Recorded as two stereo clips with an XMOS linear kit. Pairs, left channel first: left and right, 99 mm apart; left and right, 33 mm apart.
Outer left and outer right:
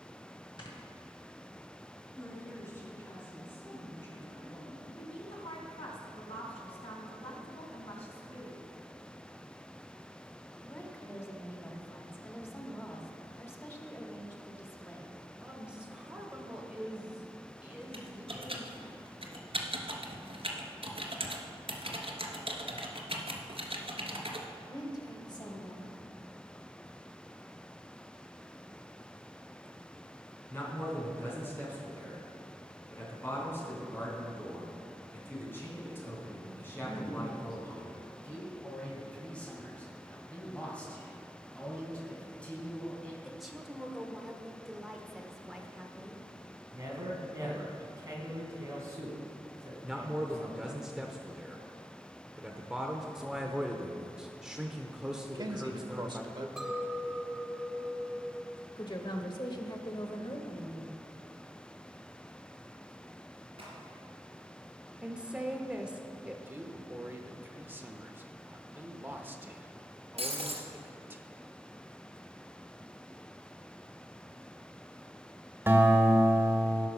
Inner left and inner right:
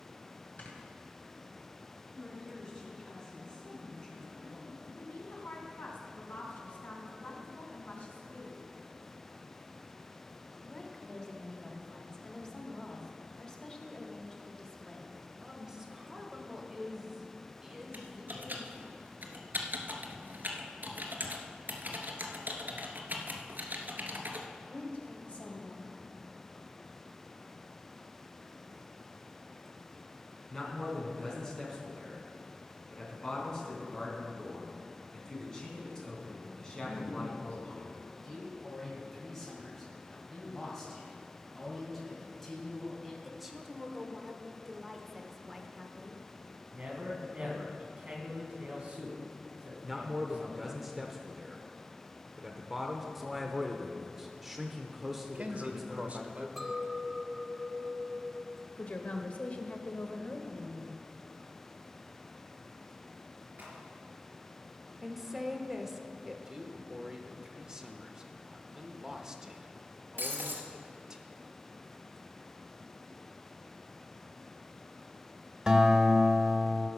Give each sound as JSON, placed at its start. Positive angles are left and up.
{"t": 0.6, "sound": "snoring", "side_deg": 50, "distance_m": 2.5}
{"t": 2.1, "sound": "a woman speaking", "side_deg": 20, "distance_m": 3.5}
{"t": 4.9, "sound": "a woman speaking", "side_deg": 70, "distance_m": 3.0}
{"t": 10.6, "sound": "a woman speaking", "side_deg": 25, "distance_m": 1.6}
{"t": 15.4, "sound": "a woman speaking", "side_deg": -10, "distance_m": 1.9}
{"t": 17.9, "sound": "typing on a keyboard", "side_deg": -65, "distance_m": 1.3}
{"t": 24.7, "sound": "a woman speaking", "side_deg": 40, "distance_m": 2.0}
{"t": 30.5, "sound": "a man speaking", "side_deg": 20, "distance_m": 3.5}
{"t": 36.7, "sound": "a man speaking", "side_deg": 50, "distance_m": 3.0}
{"t": 38.2, "sound": "a man speaking", "side_deg": 10, "distance_m": 3.0}
{"t": 43.2, "sound": "a woman speaking", "side_deg": -5, "distance_m": 1.2}
{"t": 46.7, "sound": "a man speaking", "side_deg": -30, "distance_m": 3.0}
{"t": 49.8, "sound": "a man speaking", "side_deg": -5, "distance_m": 0.8}
{"t": 53.1, "sound": "a man speaking", "side_deg": -5, "distance_m": 0.9}
{"t": 55.2, "sound": "a man speaking", "side_deg": -45, "distance_m": 1.0}
{"t": 56.6, "sound": "a clink", "side_deg": -5, "distance_m": 1.1}
{"t": 58.8, "sound": "a woman speaking", "side_deg": 45, "distance_m": 1.2}
{"t": 63.6, "sound": "a crack", "side_deg": -60, "distance_m": 3.5}
{"t": 65.0, "sound": "a woman speaking", "side_deg": -10, "distance_m": 0.8}
{"t": 66.5, "sound": "a man speaking", "side_deg": -20, "distance_m": 0.9}
{"t": 70.2, "sound": "breaking glass", "side_deg": -80, "distance_m": 1.9}
{"t": 75.7, "sound": "a guitar", "side_deg": -20, "distance_m": 1.0}